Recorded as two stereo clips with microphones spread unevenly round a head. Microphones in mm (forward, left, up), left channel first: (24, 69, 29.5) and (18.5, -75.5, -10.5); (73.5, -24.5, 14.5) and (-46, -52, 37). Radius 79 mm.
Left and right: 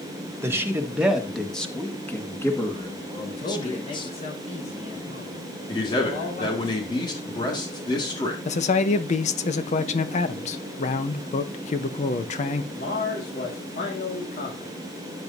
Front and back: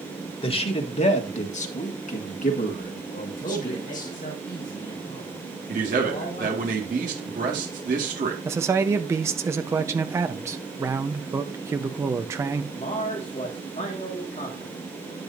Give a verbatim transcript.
The sheeted bed did squeak and gibber on the streets. It is evident that when a beast breasts this string... A society of beasts is a collection of atoms, round, hooked, cubical, or triangular. Mars was finally conquered.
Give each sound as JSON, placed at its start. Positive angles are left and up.
{"t": 0.4, "sound": "a man speaking", "azimuth_deg": -25, "distance_m": 1.6}
{"t": 3.4, "sound": "a man speaking", "azimuth_deg": 50, "distance_m": 4.5}
{"t": 5.7, "sound": "a man speaking", "azimuth_deg": 155, "distance_m": 2.0}
{"t": 8.4, "sound": "a man speaking", "azimuth_deg": 120, "distance_m": 0.8}
{"t": 12.7, "sound": "a man speaking", "azimuth_deg": 60, "distance_m": 2.0}